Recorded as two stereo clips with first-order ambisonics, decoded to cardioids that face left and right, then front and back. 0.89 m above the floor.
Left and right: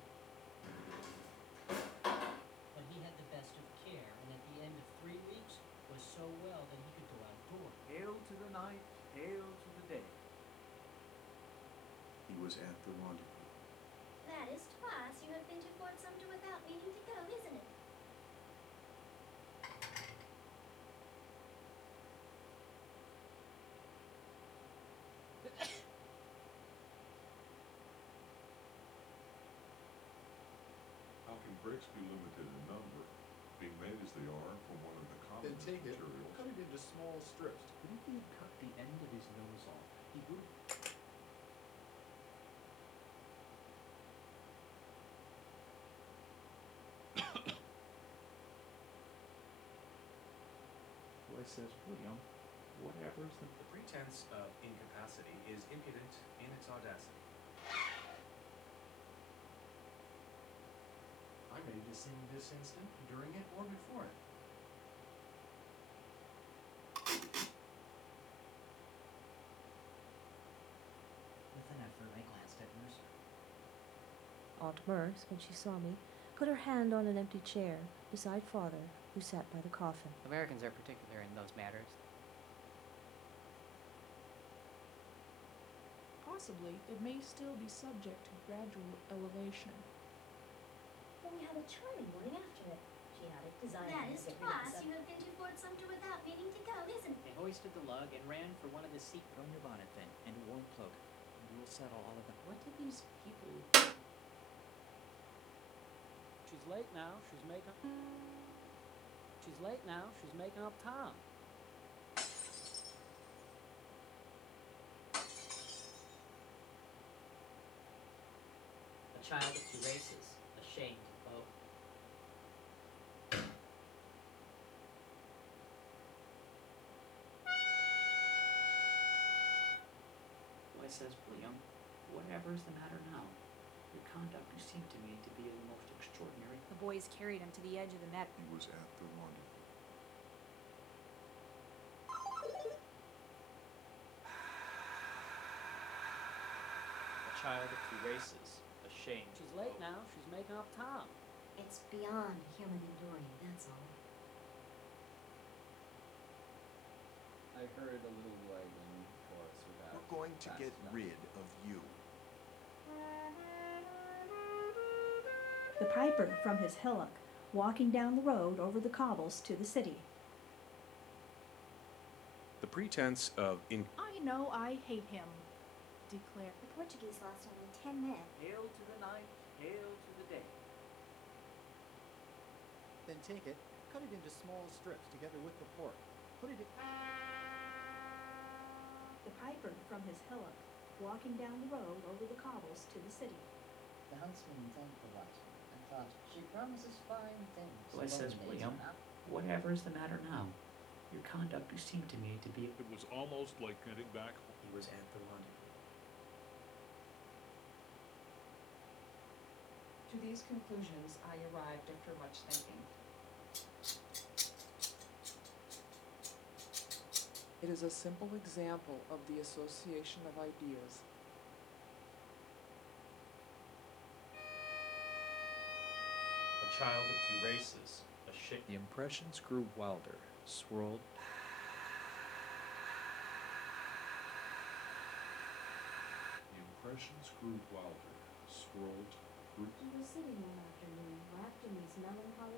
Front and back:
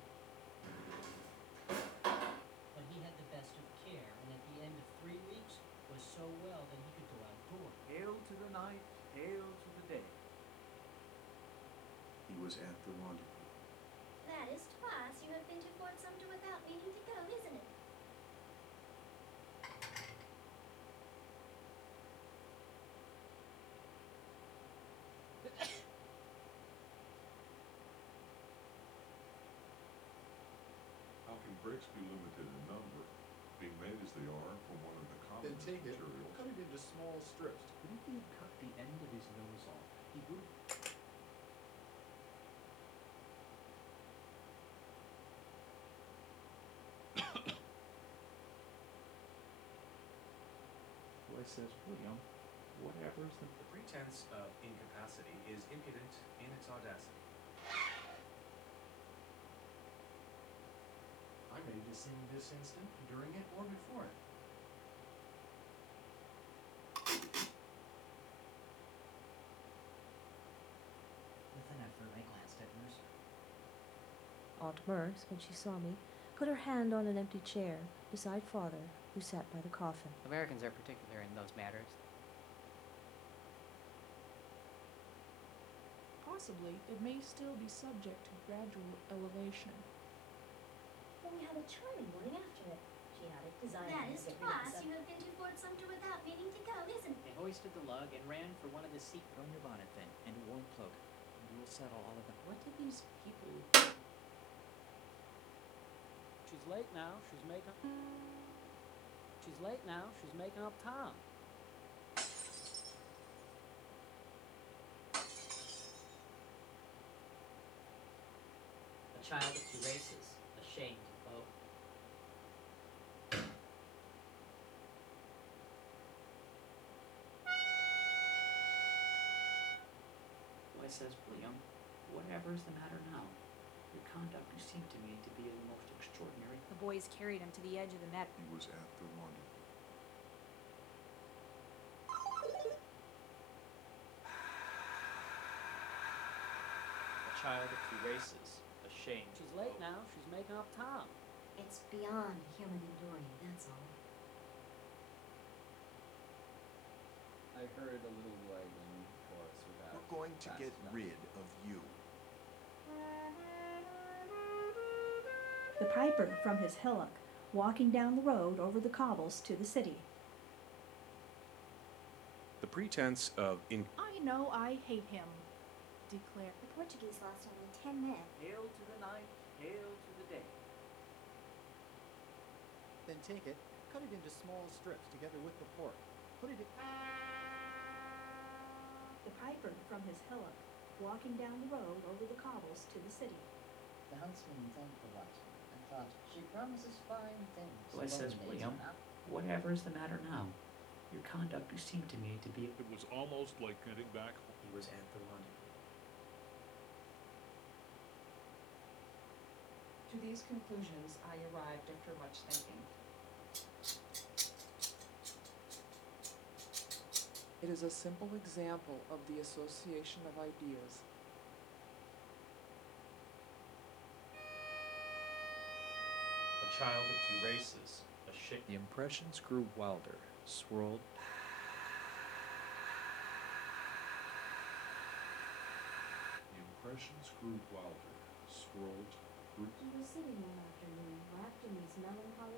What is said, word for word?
But he had the best of care, and at the end of three weeks was so well that he could go outdoors. Hail to the night, hail to the day. He was at the rendezvous. That is twice you have been to Fort Sumter without meaning to go, isn't it? How can bricks be limited in number, being made as they are from one of the common materials? Then take it, cut it into small strips. What if he had cut the end of his nose off? He would. Boy says William, whatever's the... The pretense of incapacity is impudent in its audacity. I'm ready to sing this instant, during it, or before it. With an effort, I glanced at Mercer. Aunt Merce, when she saw me, put her hand on an empty chair beside Father, who sat by the coffin. Americans are particular in those matters. Possibly, it may still be subject to gradual elevation. Then we had a charming morning after it, she added, designing that is twice you have been to Fort Sumter without meaning to go, isn't it? They hoisted the lug and ran for one of the seats. Put on your bonnet, then, and a warm cloak. And we'll settle all of them. What did these people... She's late now. She's making... She's late now. She's making up Tom. A child of two races, ashamed of both. Boy says, William, whatever's the matter now? Your conduct seemed to me to be of the most extraordinary. The boys carried him to the edge of the meadow. He was at the rendezvous. A child of two races, ashamed. She's late now. She's making up Tom. It's beyond human enduring, that's all. I heard a little wagon chorus without. We're going to get enough. rid of you. The piper from his hillock, walking down the road over the cobbles to the city. The pretense of in. I know I hate him. Declare. The Portuguese lost only ten men. Hail to the night, hail to the day. Then take it, cut it into small strips together with the pork. Put it in. The piper from his hillock, walking down the road over the cobbles to the city. The huntsman thanked the watchman and thought, she promises fine things. Boy says, William, whatever is the matter now? Your conduct seemed to me to be... It was almost like getting back home. He was at the rendezvous. To these conclusions, I arrived after much thinking. It is a simple example of the association of ideas. A child of two races, a ship. The impressions grew wilder, swirled. The impressions grew wilder, swirled. He was sitting one afternoon, wrapped in these melancholy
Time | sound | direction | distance
0.6 | a drawer | 155° left | 1.7 m
2.7 | a man speaking | 105° left | 4.5 m
7.9 | a man speaking | 165° left | 1.5 m
12.3 | a man speaking | 85° left | 1.8 m
14.2 | a woman speaking | 160° left | 3.5 m
19.6 | dishes clattering | 65° left | 2.5 m
25.4 | a sneeze | 165° right | 0.6 m
31.3 | a man speaking | 130° left | 3.5 m
35.4 | a man speaking | 125° left | 3 m
37.8 | a man speaking | 70° left | 1.1 m
40.7 | a camera shutter | 55° left | 1.7 m
47.1 | a cough | 120° right | 0.9 m
51.3 | a man speaking | 175° left | 1.1 m
53.6 | a man speaking | 100° left | 4 m
57.6 | a zipper | 130° left | 2 m
61.5 | a man speaking | 145° left | 4 m
67.0 | tape being pulled | 135° right | 3 m
71.5 | a man speaking | 140° left | 5 m
74.6 | a woman speaking | 85° right | 0.6 m
80.2 | a man speaking | 50° right | 0.7 m
86.2 | a woman speaking | 155° left | 0.8 m
91.2 | a woman speaking | 145° left | 4.5 m
93.8 | a woman speaking | 145° left | 4.5 m
97.2 | a man speaking | 65° left | 1.9 m
99.3 | a man speaking | 50° left | 0.8 m
102.4 | a man speaking | 165° right | 1.9 m
103.7 | a clap | 140° right | 0.9 m
106.5 | a man speaking | 30° right | 0.6 m
107.8 | a guitar | 160° right | 0.9 m
109.4 | a man speaking | 75° right | 0.6 m
112.2 | breaking glass | 135° left | 4.5 m
119.1 | a man speaking | 95° left | 4 m
123.3 | a thud | 105° left | 4.5 m
127.5 | a trumpet | 120° left | 4 m
130.7 | a man speaking | 140° right | 2.5 m
136.7 | a woman speaking | 40° right | 0.8 m
138.4 | a man speaking | 95° right | 0.7 m
142.1 | a ringtone | 175° left | 1.2 m
144.2 | breathing | 30° right | 1.0 m
147.3 | a man speaking | 145° right | 1.2 m
149.3 | a man speaking | 165° left | 1.1 m
151.6 | a woman speaking | 55° left | 1.9 m
157.5 | a man speaking | 130° right | 1.5 m
159.9 | a man speaking | 105° left | 0.9 m
162.9 | a flute | 75° left | 2.5 m
165.8 | a woman speaking | 140° left | 1.2 m
172.6 | a man speaking | 135° left | 0.6 m
174.0 | a woman speaking | 165° left | 0.8 m
176.6 | a woman speaking | 170° left | 2 m
178.4 | a man speaking | 95° left | 1.7 m
183.1 | a man speaking | 150° right | 0.7 m
186.8 | a trumpet | 120° left | 3.5 m
189.2 | a woman speaking | 170° left | 2.5 m
194.1 | a man speaking | 120° right | 2.0 m
197.9 | a man speaking | 120° right | 1.7 m
202.8 | a man speaking | 155° left | 0.6 m
204.6 | a man speaking | 70° left | 2.5 m
210.1 | a woman speaking | 130° left | 3 m
212.5 | scissors | 135° left | 5 m
217.6 | a woman speaking | 135° left | 1.0 m
224.3 | a violin | 115° left | 4 m
226.6 | a man speaking | 125° left | 3 m
228.7 | a man speaking | 175° left | 0.5 m
231.2 | breathing | 145° right | 0.9 m
236.5 | a man speaking | 105° left | 4.5 m
239.8 | a woman speaking | 135° left | 2 m